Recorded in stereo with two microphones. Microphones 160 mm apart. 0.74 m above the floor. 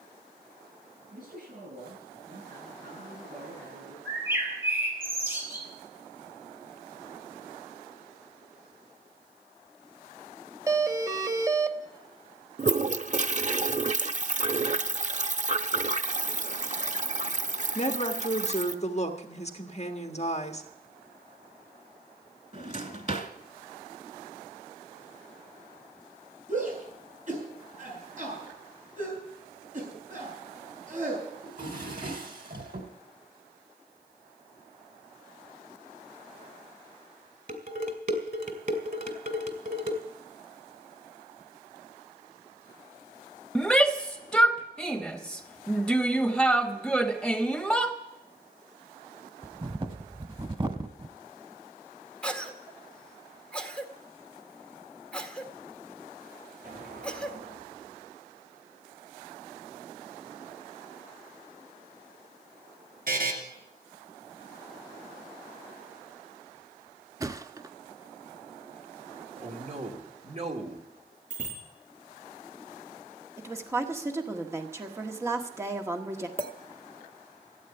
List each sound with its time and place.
1.1 s a man speaking: 80° right, 9.5 m
4.0 s a bird: 15° right (ahead or behind), 4 m
10.7 s a doorbell: 20° right (ahead or behind), 0.9 m
12.6 s a toilet flushing: 50° right (ahead or behind), 0.7 m
17.8 s a woman speaking: 40° left (ahead or behind), 1.4 m
22.5 s a drawer: 50° right (ahead or behind), 1.3 m
26.5 s a shout: 55° right (ahead or behind), 9.5 m
31.4 s a drawer: 80° right, 2 m
37.5 s dishes clattering: 65° right (ahead or behind), 2.5 m
43.5 s a shout: 5° left (ahead or behind), 0.8 m
49.4 s breathing: 30° right (ahead or behind), 0.9 m
52.2 s a cough: 5° left (ahead or behind), 1.7 m
56.6 s an explosion: 60° right (ahead or behind), 7.5 m
63.1 s a buzzer: 65° right (ahead or behind), 2 m
67.2 s a thud: 20° right (ahead or behind), 0.7 m
69.3 s a man speaking: 45° right (ahead or behind), 2 m
71.3 s a bicycle bell: 55° right (ahead or behind), 8 m
73.4 s a woman speaking: 20° right (ahead or behind), 1.5 m
76.4 s a clink: 55° right (ahead or behind), 1.3 m